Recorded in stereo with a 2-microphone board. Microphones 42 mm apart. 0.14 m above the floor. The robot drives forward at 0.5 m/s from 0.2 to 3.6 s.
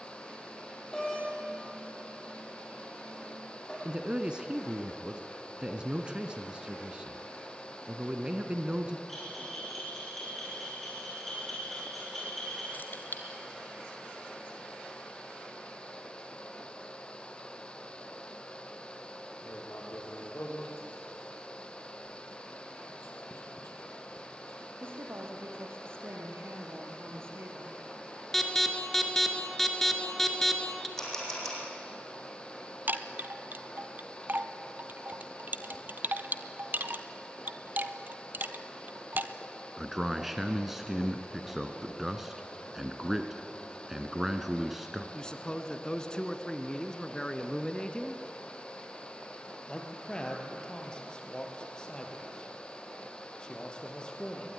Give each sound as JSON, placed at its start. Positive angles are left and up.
{"t": 0.9, "sound": "a doorbell", "side_deg": 10, "distance_m": 6.5}
{"t": 3.8, "sound": "a man speaking", "side_deg": -20, "distance_m": 1.2}
{"t": 9.1, "sound": "a bell", "side_deg": 5, "distance_m": 5.5}
{"t": 12.7, "sound": "keys jangling", "side_deg": 55, "distance_m": 1.7}
{"t": 19.4, "sound": "writing", "side_deg": 75, "distance_m": 4.0}
{"t": 24.8, "sound": "a woman speaking", "side_deg": -70, "distance_m": 4.0}
{"t": 28.3, "sound": "an alarm", "side_deg": 10, "distance_m": 2.0}
{"t": 31.0, "sound": "a camera shutter", "side_deg": 15, "distance_m": 6.5}
{"t": 32.9, "sound": "a chime", "side_deg": -50, "distance_m": 0.9}
{"t": 39.8, "sound": "a man speaking", "side_deg": -5, "distance_m": 1.2}
{"t": 45.1, "sound": "a man speaking", "side_deg": 20, "distance_m": 1.2}
{"t": 49.7, "sound": "a man speaking", "side_deg": 20, "distance_m": 3.0}